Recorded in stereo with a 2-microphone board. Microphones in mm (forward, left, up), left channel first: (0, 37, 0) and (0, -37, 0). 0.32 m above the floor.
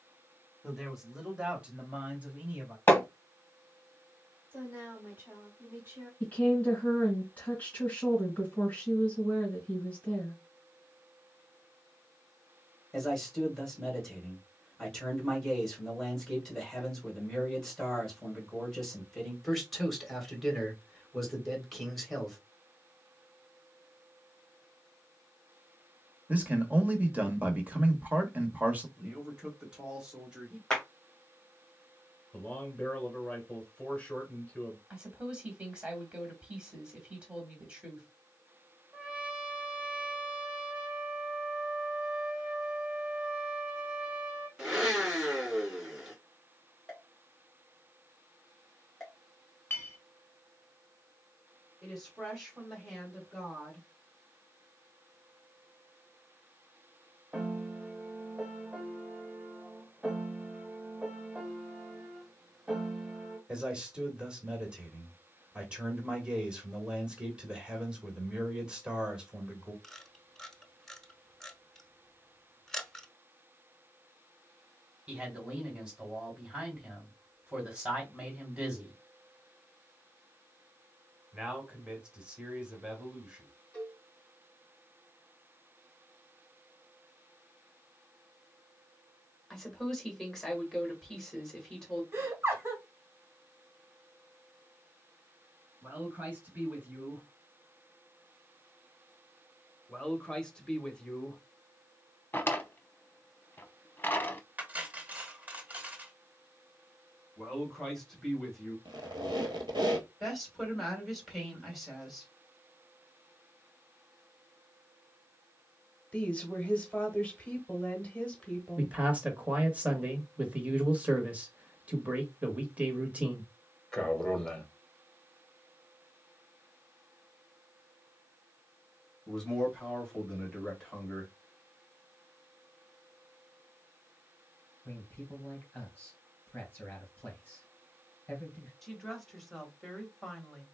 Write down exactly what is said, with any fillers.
though there was little doubt in the minds of any of us. So now, my child, you may cheer. He came to her and touched her shoulder before she was aware that he was there. As I stood thus meditating, I turned my gaze from the landscape to the heavens where the myriad stars formed a gorgeous and fitting first toast after dinner was the dead king's health. This can only be done by becoming part and parcel. He overtook the tall soldier. He... The long barrel of a rifle foreshortened to a... I suppose he thinks I would go to pieces if he told me the truth. It is fresh from the hand of God. As I stood thus meditating, I turned my gaze from the landscape to the heavens where the myriad stars formed a gold. He had to lean against the wall behind him, for the sight made him dizzy. Now commenced a series of evolution. I suppose he thinks I would go to pieces if he told... Well, Christ be with you. Well, Christ be with you. Well, Christ be with you. Best put him out of his pain, I says. These were his father's people and his people. We passed a quiet Sunday with the usual service to break the weekday routine. Cabrona. It was more powerful than a direct hunger. Between people like us, threats are out of place. Everything. She dressed herself very finely.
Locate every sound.
0.6 s a man speaking: centre (ahead or behind), 1.1 m; by 2.8 s 20° right (ahead or behind), 1.8 m
2.9 s hammering: 25° left (ahead or behind), 1.4 m
4.5 s a woman speaking: 30° right (ahead or behind), 1.7 m
6.2 s a woman speaking: 20° left (ahead or behind), 1.7 m
12.9 s a man speaking: 5° left (ahead or behind), 1.7 m
19.4 s a man speaking: centre (ahead or behind), 1.6 m
26.3 s a man speaking: 20° right (ahead or behind), 0.8 m
29.0 s a man speaking: 10° right (ahead or behind), 2 m
30.7 s a clap: 10° left (ahead or behind), 1.4 m
32.3 s a man speaking: 20° left (ahead or behind), 1.5 m
34.9 s a woman speaking: 15° right (ahead or behind), 1.2 m
38.9 s a trumpet: 15° right (ahead or behind), 0.8 m
44.6 s a blender: 10° right (ahead or behind), 1.7 m
46.9 s a pop: 10° left (ahead or behind), 1.9 m
49.7 s a clink: 25° left (ahead or behind), 1.0 m
51.8 s a woman speaking: centre (ahead or behind), 1.5 m
57.3 s a piano: 10° right (ahead or behind), 0.7 m
63.5 s a man speaking: 10° right (ahead or behind), 1.3 m
69.8 s a camera shutter: 10° left (ahead or behind), 0.7 m
75.1 s a man speaking: 15° right (ahead or behind), 2.5 m
81.3 s a man speaking: 15° right (ahead or behind), 1.6 m
83.7 s a cowbell: 15° left (ahead or behind), 2.5 m
89.5 s a woman speaking: 5° left (ahead or behind), 1.5 m
92.1 s laughter: 35° right (ahead or behind), 1.8 m
95.8 s a man speaking: 20° right (ahead or behind), 2.5 m
99.9 s a man speaking: 10° left (ahead or behind), 0.9 m
102.3 s a drawer: 25° left (ahead or behind), 0.5 m
104.6 s cutlery clinking: 20° right (ahead or behind), 0.8 m
107.4 s a man speaking: 5° left (ahead or behind), 1.8 m
108.8 s a squeak: 85° right, 1.1 m
110.2 s a woman speaking: centre (ahead or behind), 1.9 m
116.1 s a woman speaking: 15° left (ahead or behind), 1.1 m
118.8 s a man speaking: 20° right (ahead or behind), 1.0 m
123.9 s a man speaking: 10° left (ahead or behind), 1.2 m
129.3 s a man speaking: 10° left (ahead or behind), 1.7 m
134.8 s a man speaking: 20° left (ahead or behind), 2.5 m
138.8 s a woman speaking: 5° left (ahead or behind), 1.1 m